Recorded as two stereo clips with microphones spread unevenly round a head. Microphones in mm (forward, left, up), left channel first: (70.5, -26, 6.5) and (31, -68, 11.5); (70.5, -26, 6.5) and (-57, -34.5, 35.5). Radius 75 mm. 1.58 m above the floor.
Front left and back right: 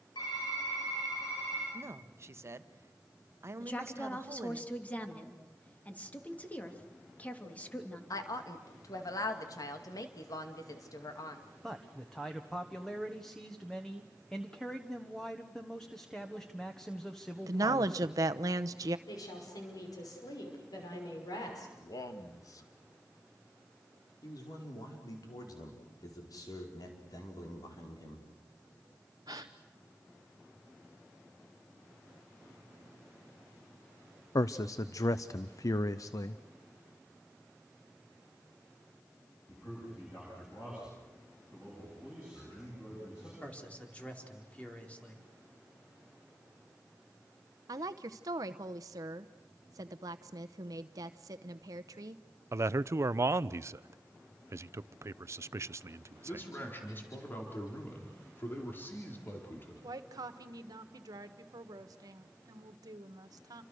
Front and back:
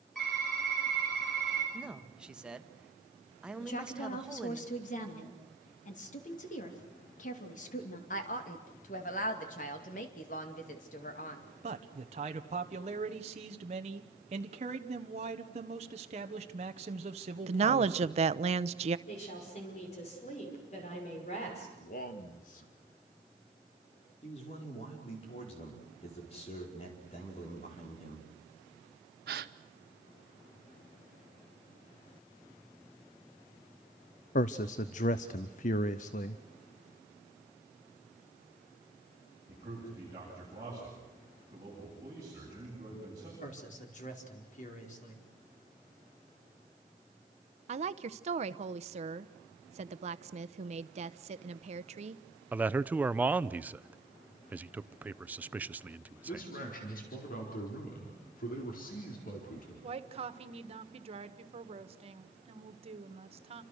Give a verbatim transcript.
No, she said. I only must have a hole in it. To examine it, and stooping to the earth, carefully scrutinized. I oughtn't to have allowed the child to make these long visits to her aunt. But the tide of popularity seized many and carried them wide of the most established maxims of civil The power. knowledge of that land's ge- They shall sing me to sleep, that I may rest. Wands. He was running wildly towards them, his absurd neck dangling behind him. Ursus addressed him furiously. Doctor Frost, the local police surgeon who had been sent. Ursus addressed him furiously. I like your story, holy sir, said the blacksmith who made Death sit in a pear tree. A letter to Armand, he said, as he took the paper suspiciously into his hand. This rashness brought about their ruin, for they were seized by Putin. White coffee need not be dried before roasting, and will do in less time.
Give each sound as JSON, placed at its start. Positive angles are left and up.
{"t": 0.1, "sound": "typing on a keyboard", "azimuth_deg": 90, "distance_m": 8.0}
{"t": 1.7, "sound": "a man speaking", "azimuth_deg": -95, "distance_m": 1.4}
{"t": 3.6, "sound": "a woman speaking", "azimuth_deg": -20, "distance_m": 3.0}
{"t": 8.1, "sound": "a woman speaking", "azimuth_deg": 40, "distance_m": 2.5}
{"t": 11.6, "sound": "a man speaking", "azimuth_deg": 130, "distance_m": 1.2}
{"t": 17.5, "sound": "a woman speaking", "azimuth_deg": -150, "distance_m": 0.8}
{"t": 19.1, "sound": "a woman speaking", "azimuth_deg": 50, "distance_m": 6.0}
{"t": 21.8, "sound": "a man speaking", "azimuth_deg": 35, "distance_m": 2.5}
{"t": 24.2, "sound": "a man speaking", "azimuth_deg": 55, "distance_m": 5.5}
{"t": 29.3, "sound": "a gasp", "azimuth_deg": 165, "distance_m": 0.7}
{"t": 34.4, "sound": "a man speaking", "azimuth_deg": 30, "distance_m": 0.7}
{"t": 39.5, "sound": "a man speaking", "azimuth_deg": 115, "distance_m": 10.0}
{"t": 43.4, "sound": "a man speaking", "azimuth_deg": -20, "distance_m": 4.5}
{"t": 47.7, "sound": "a woman speaking", "azimuth_deg": -150, "distance_m": 0.9}
{"t": 52.5, "sound": "a man speaking", "azimuth_deg": -105, "distance_m": 0.7}
{"t": 56.3, "sound": "a man speaking", "azimuth_deg": -5, "distance_m": 4.5}
{"t": 59.8, "sound": "a woman speaking", "azimuth_deg": -135, "distance_m": 1.5}